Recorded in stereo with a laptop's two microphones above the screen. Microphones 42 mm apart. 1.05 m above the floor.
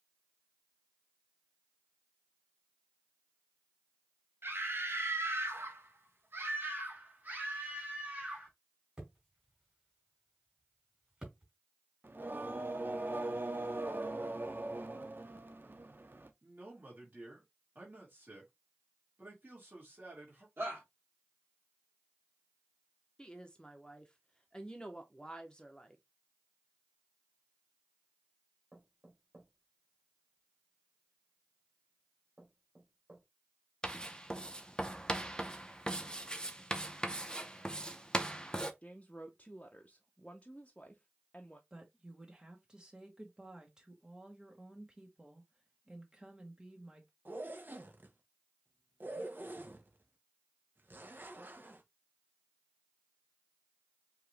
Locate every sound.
4.4 s a scream: 60° right (ahead or behind), 1.3 m; by 8.5 s 35° right (ahead or behind), 2.0 m
9.0 s hammering: 25° right (ahead or behind), 2.5 m
12.0 s singing: 55° right (ahead or behind), 0.7 m
16.4 s a man speaking: 55° right (ahead or behind), 2 m
20.6 s a shout: 75° right (ahead or behind), 2 m
23.2 s a woman speaking: 20° left (ahead or behind), 0.7 m
28.7 s knocking: 30° right (ahead or behind), 2.0 m
33.8 s writing: 20° left (ahead or behind), 0.5 m
38.8 s a woman speaking: 30° left (ahead or behind), 0.6 m
41.7 s a woman speaking: 10° right (ahead or behind), 1.6 m
47.2 s a zipper: 50° right (ahead or behind), 1.0 m